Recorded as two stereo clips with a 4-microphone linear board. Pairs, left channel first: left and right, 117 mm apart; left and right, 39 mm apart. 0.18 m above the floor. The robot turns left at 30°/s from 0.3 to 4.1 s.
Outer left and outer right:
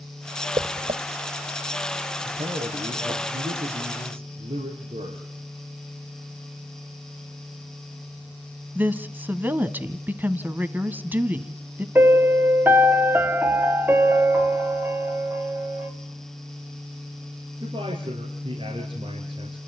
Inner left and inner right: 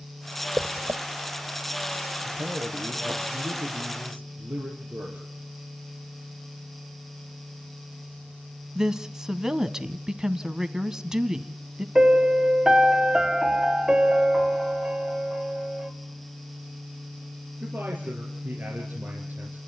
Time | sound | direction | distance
0.6 | footsteps | 45° right (ahead or behind) | 0.6 m
2.2 | a man speaking | 65° right | 4.5 m
8.8 | a woman speaking | 15° right (ahead or behind) | 1.0 m
11.9 | a piano | 15° right (ahead or behind) | 1.1 m
17.6 | a man speaking | 50° right (ahead or behind) | 3.5 m